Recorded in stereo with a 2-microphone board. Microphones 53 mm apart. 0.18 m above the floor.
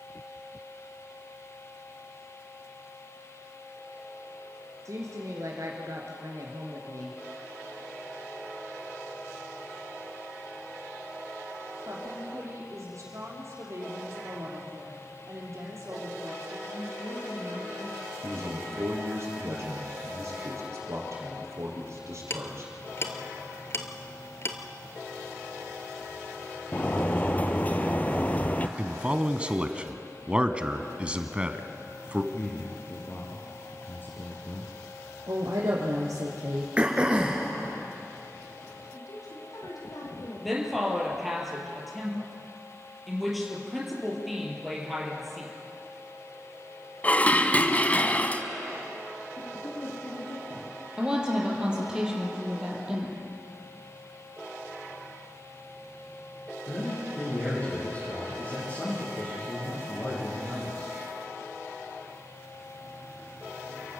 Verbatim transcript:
Seems to me like I forgot to bring it home with me. Propinquity is the strongest of agents in our life, and in dense overflows between you and me. He was on four years of regiment, and his case was brought to him before he was discharged. In the following selection, larger is emphatic. For Oh, I don't know, said Kate. Then followed a passage, a tempo, in which the principal theme played hide and seek. I want to have a consultation with you about dinner.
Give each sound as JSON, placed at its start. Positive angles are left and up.
{"t": 4.8, "sound": "a woman speaking", "side_deg": -60, "distance_m": 2.5}
{"t": 11.8, "sound": "a woman speaking", "side_deg": -60, "distance_m": 5.5}
{"t": 16.7, "sound": "a woman speaking", "side_deg": 55, "distance_m": 5.0}
{"t": 18.2, "sound": "a man speaking", "side_deg": -55, "distance_m": 5.0}
{"t": 22.3, "sound": "ticking", "side_deg": 45, "distance_m": 1.3}
{"t": 26.7, "sound": "a sliding door", "side_deg": 25, "distance_m": 0.9}
{"t": 28.8, "sound": "a man speaking", "side_deg": -20, "distance_m": 1.2}
{"t": 32.3, "sound": "a man speaking", "side_deg": 35, "distance_m": 2.0}
{"t": 35.3, "sound": "a woman speaking", "side_deg": -65, "distance_m": 3.5}
{"t": 36.8, "sound": "throat clearing", "side_deg": -20, "distance_m": 2.5}
{"t": 38.9, "sound": "a woman speaking", "side_deg": 80, "distance_m": 7.0}
{"t": 40.4, "sound": "a woman speaking", "side_deg": 0, "distance_m": 4.5}
{"t": 47.0, "sound": "dishes clattering", "side_deg": 30, "distance_m": 0.9}
{"t": 49.4, "sound": "a man speaking", "side_deg": 45, "distance_m": 5.0}
{"t": 51.0, "sound": "a woman speaking", "side_deg": -15, "distance_m": 5.0}
{"t": 56.7, "sound": "a man speaking", "side_deg": 35, "distance_m": 8.0}